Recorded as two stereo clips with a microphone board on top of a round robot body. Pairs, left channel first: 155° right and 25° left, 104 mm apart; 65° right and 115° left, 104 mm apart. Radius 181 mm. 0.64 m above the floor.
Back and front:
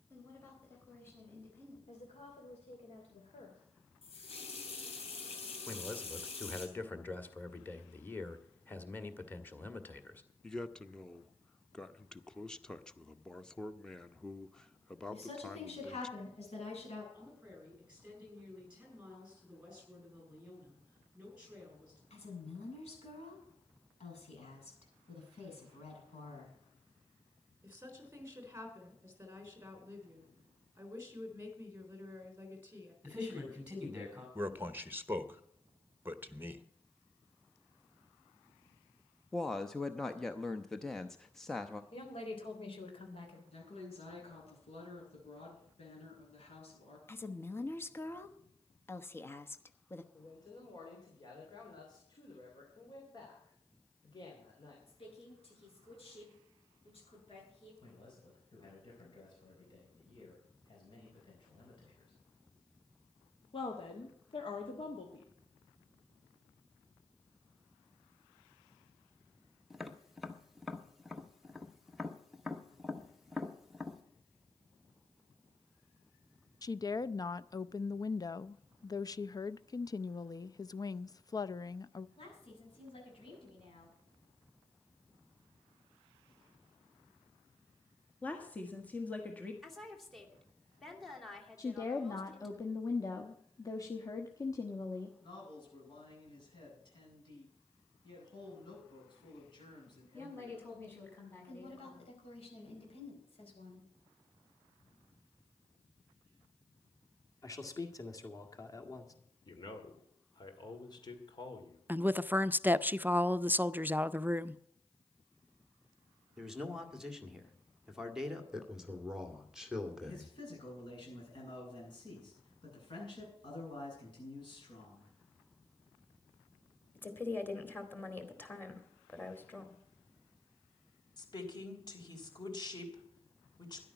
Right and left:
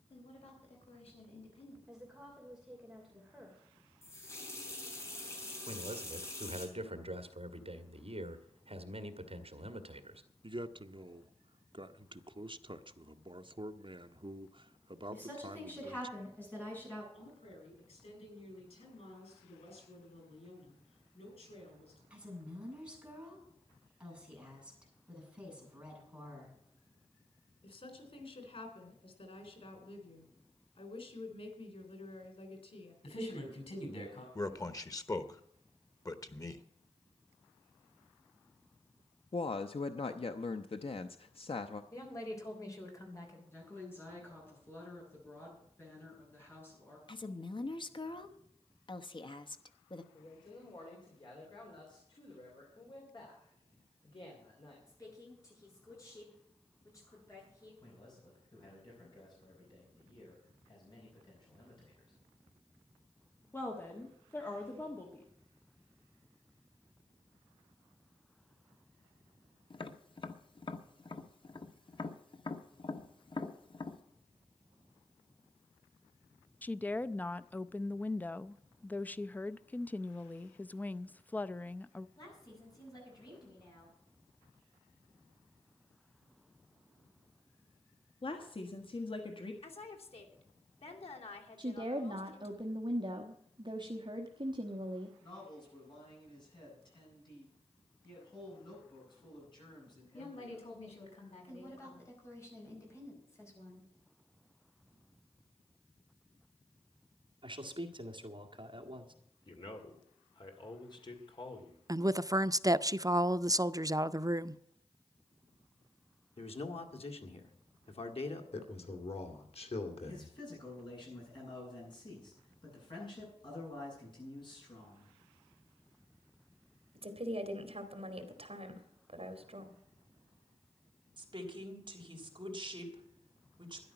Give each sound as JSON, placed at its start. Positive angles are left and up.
{"t": 0.1, "sound": "a woman speaking", "azimuth_deg": -90, "distance_m": 4.0}
{"t": 1.9, "sound": "a woman speaking", "azimuth_deg": -165, "distance_m": 3.0}
{"t": 4.0, "sound": "a running tap", "azimuth_deg": -135, "distance_m": 3.0}
{"t": 5.7, "sound": "a man speaking", "azimuth_deg": 130, "distance_m": 1.7}
{"t": 10.4, "sound": "a man speaking", "azimuth_deg": 120, "distance_m": 0.9}
{"t": 15.1, "sound": "a woman speaking", "azimuth_deg": -140, "distance_m": 7.5}
{"t": 17.1, "sound": "a woman speaking", "azimuth_deg": -55, "distance_m": 8.5}
{"t": 22.1, "sound": "a woman speaking", "azimuth_deg": -170, "distance_m": 7.5}
{"t": 27.6, "sound": "a woman speaking", "azimuth_deg": -45, "distance_m": 4.0}
{"t": 33.0, "sound": "a man speaking", "azimuth_deg": -55, "distance_m": 5.5}
{"t": 34.4, "sound": "a man speaking", "azimuth_deg": -35, "distance_m": 1.3}
{"t": 39.3, "sound": "a woman speaking", "azimuth_deg": -70, "distance_m": 0.8}
{"t": 41.9, "sound": "a woman speaking", "azimuth_deg": -125, "distance_m": 4.0}
{"t": 43.5, "sound": "a woman speaking", "azimuth_deg": -140, "distance_m": 8.0}
{"t": 47.1, "sound": "a woman speaking", "azimuth_deg": -95, "distance_m": 1.3}
{"t": 50.1, "sound": "a man speaking", "azimuth_deg": -110, "distance_m": 3.5}
{"t": 54.9, "sound": "a woman speaking", "azimuth_deg": -130, "distance_m": 9.5}
{"t": 57.8, "sound": "a man speaking", "azimuth_deg": -115, "distance_m": 4.5}
{"t": 63.5, "sound": "a woman speaking", "azimuth_deg": -135, "distance_m": 2.0}
{"t": 69.7, "sound": "tapping", "azimuth_deg": -65, "distance_m": 1.3}
{"t": 76.6, "sound": "a woman speaking", "azimuth_deg": -135, "distance_m": 0.6}
{"t": 82.2, "sound": "a woman speaking", "azimuth_deg": -120, "distance_m": 7.5}
{"t": 88.2, "sound": "a woman speaking", "azimuth_deg": -85, "distance_m": 1.7}
{"t": 89.6, "sound": "a woman speaking", "azimuth_deg": -70, "distance_m": 3.0}
{"t": 91.6, "sound": "a woman speaking", "azimuth_deg": 150, "distance_m": 1.3}
{"t": 95.2, "sound": "a man speaking", "azimuth_deg": -115, "distance_m": 9.0}
{"t": 100.1, "sound": "a woman speaking", "azimuth_deg": -85, "distance_m": 6.0}
{"t": 101.5, "sound": "a woman speaking", "azimuth_deg": -130, "distance_m": 5.0}
{"t": 107.4, "sound": "a man speaking", "azimuth_deg": 150, "distance_m": 2.0}
{"t": 109.5, "sound": "a man speaking", "azimuth_deg": -110, "distance_m": 2.5}
{"t": 111.9, "sound": "a woman speaking", "azimuth_deg": 85, "distance_m": 0.6}
{"t": 116.4, "sound": "a man speaking", "azimuth_deg": -60, "distance_m": 2.0}
{"t": 118.5, "sound": "a man speaking", "azimuth_deg": -60, "distance_m": 2.5}
{"t": 120.1, "sound": "a man speaking", "azimuth_deg": -115, "distance_m": 8.5}
{"t": 127.0, "sound": "a woman speaking", "azimuth_deg": 130, "distance_m": 2.5}
{"t": 131.2, "sound": "a woman speaking", "azimuth_deg": 155, "distance_m": 3.5}